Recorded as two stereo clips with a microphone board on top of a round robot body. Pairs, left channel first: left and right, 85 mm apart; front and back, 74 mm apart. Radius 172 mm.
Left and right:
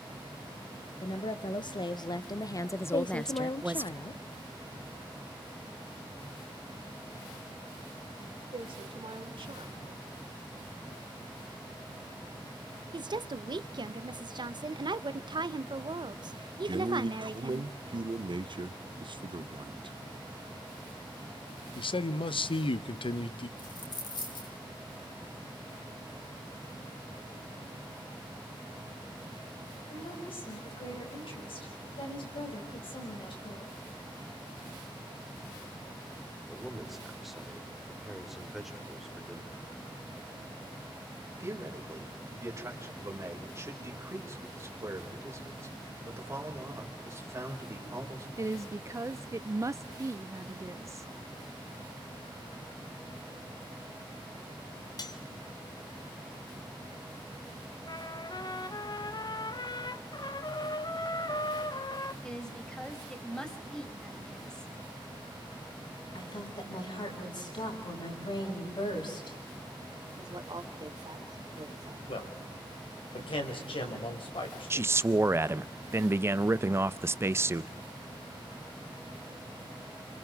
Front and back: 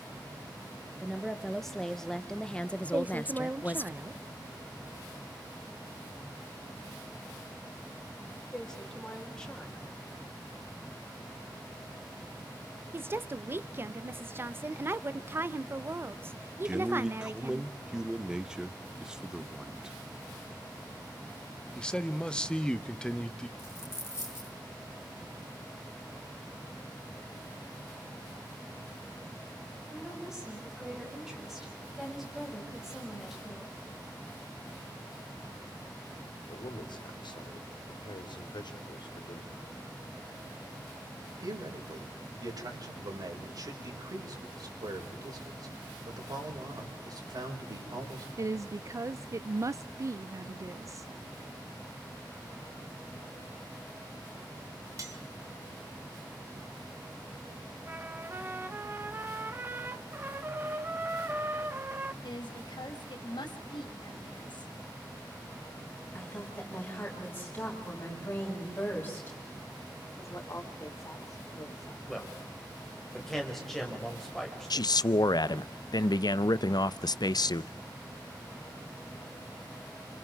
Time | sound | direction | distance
1.0 | a woman speaking | 90° left | 1.7 m
2.9 | a woman speaking | 115° left | 0.6 m
8.5 | a woman speaking | 80° right | 4 m
12.9 | a woman speaking | 120° right | 0.9 m
16.6 | a man speaking | 100° right | 1.2 m
21.8 | a man speaking | 80° left | 1.0 m
23.6 | a dropped coin | 60° left | 8 m
29.9 | a woman speaking | 95° left | 7 m
36.5 | a man speaking | straight ahead | 3.5 m
41.4 | a man speaking | 150° right | 5.5 m
48.4 | a woman speaking | 140° right | 0.6 m
55.0 | cutlery clinking | 135° left | 2.0 m
57.9 | a trumpet | 120° left | 1.4 m
62.2 | a woman speaking | 10° left | 4 m
66.1 | a woman speaking | 65° left | 9 m
70.2 | a woman speaking | 50° right | 3.5 m
72.1 | a man speaking | 85° left | 5.5 m
74.7 | a man speaking | 30° right | 0.8 m